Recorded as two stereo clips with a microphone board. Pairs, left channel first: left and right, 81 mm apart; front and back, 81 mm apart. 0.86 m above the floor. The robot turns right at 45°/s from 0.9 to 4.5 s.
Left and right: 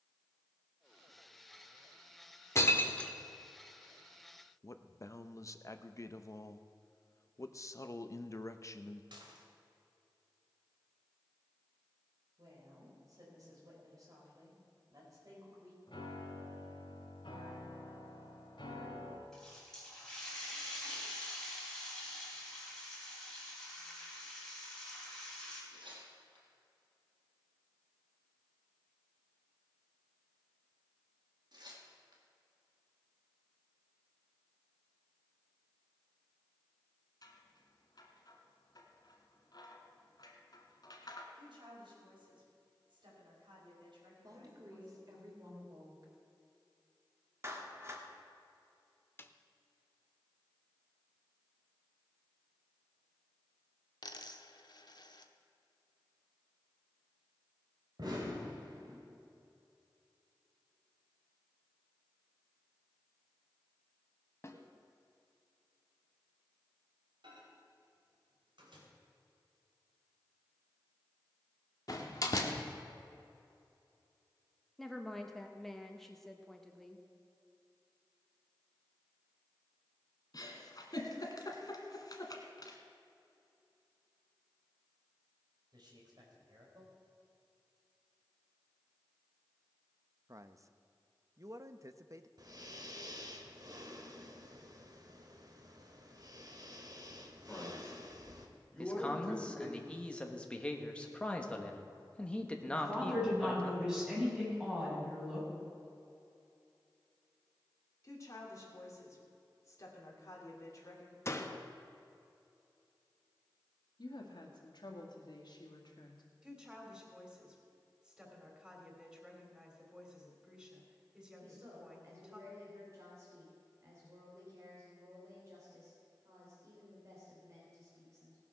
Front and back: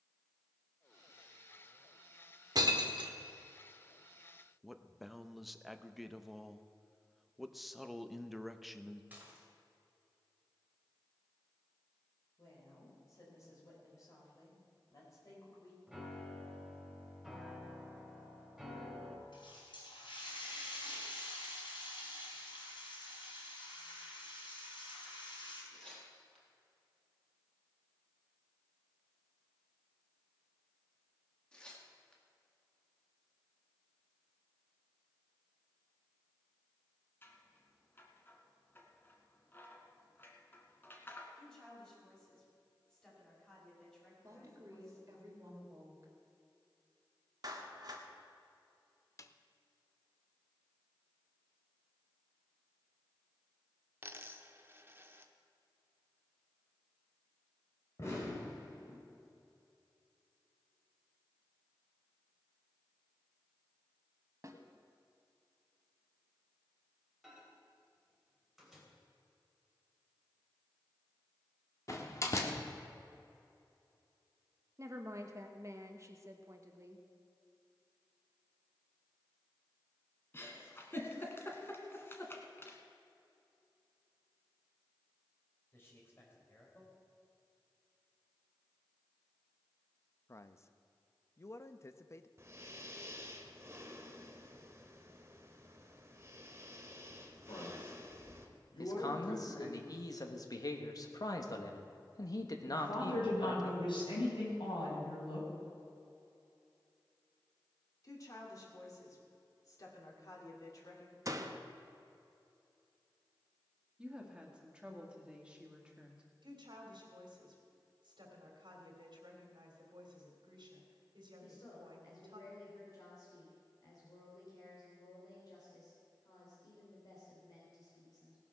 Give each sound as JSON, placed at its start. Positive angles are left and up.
{"t": 2.5, "sound": "breaking glass", "azimuth_deg": 145, "distance_m": 1.1}
{"t": 4.6, "sound": "a man speaking", "azimuth_deg": 95, "distance_m": 0.6}
{"t": 9.1, "sound": "dishes clattering", "azimuth_deg": -110, "distance_m": 2.5}
{"t": 12.4, "sound": "a woman speaking", "azimuth_deg": -50, "distance_m": 4.5}
{"t": 15.9, "sound": "a piano", "azimuth_deg": 95, "distance_m": 3.0}
{"t": 19.3, "sound": "a running tap", "azimuth_deg": 5, "distance_m": 4.0}
{"t": 25.7, "sound": "tearing paper", "azimuth_deg": -80, "distance_m": 3.5}
{"t": 31.5, "sound": "tearing paper", "azimuth_deg": -80, "distance_m": 1.9}
{"t": 37.2, "sound": "scissors", "azimuth_deg": 60, "distance_m": 1.6}
{"t": 41.4, "sound": "a woman speaking", "azimuth_deg": -75, "distance_m": 5.0}
{"t": 44.2, "sound": "a woman speaking", "azimuth_deg": -130, "distance_m": 3.0}
{"t": 47.4, "sound": "a clap", "azimuth_deg": -145, "distance_m": 1.5}
{"t": 49.2, "sound": "a snare drum", "azimuth_deg": 35, "distance_m": 0.6}
{"t": 54.0, "sound": "a dropped coin", "azimuth_deg": 115, "distance_m": 0.9}
{"t": 58.0, "sound": "an explosion", "azimuth_deg": -55, "distance_m": 3.0}
{"t": 64.4, "sound": "a snare drum", "azimuth_deg": 140, "distance_m": 1.1}
{"t": 67.2, "sound": "a microwave", "azimuth_deg": -90, "distance_m": 3.0}
{"t": 71.9, "sound": "a door slam", "azimuth_deg": 50, "distance_m": 1.3}
{"t": 74.8, "sound": "a woman speaking", "azimuth_deg": 175, "distance_m": 1.1}
{"t": 80.3, "sound": "a giggle", "azimuth_deg": 60, "distance_m": 1.6}
{"t": 85.7, "sound": "a man speaking", "azimuth_deg": -60, "distance_m": 4.0}
{"t": 90.3, "sound": "a man speaking", "azimuth_deg": -50, "distance_m": 0.6}
{"t": 92.4, "sound": "breathing", "azimuth_deg": -125, "distance_m": 1.4}
{"t": 97.5, "sound": "a man speaking", "azimuth_deg": 10, "distance_m": 3.5}
{"t": 98.8, "sound": "a man speaking", "azimuth_deg": 20, "distance_m": 1.2}
{"t": 102.7, "sound": "a woman speaking", "azimuth_deg": -10, "distance_m": 5.0}
{"t": 108.0, "sound": "a woman speaking", "azimuth_deg": 40, "distance_m": 3.0}
{"t": 111.2, "sound": "a door slam", "azimuth_deg": 140, "distance_m": 1.0}
{"t": 114.0, "sound": "a woman speaking", "azimuth_deg": 105, "distance_m": 2.0}
{"t": 116.4, "sound": "a woman speaking", "azimuth_deg": -170, "distance_m": 3.0}
{"t": 121.4, "sound": "a woman speaking", "azimuth_deg": -40, "distance_m": 3.5}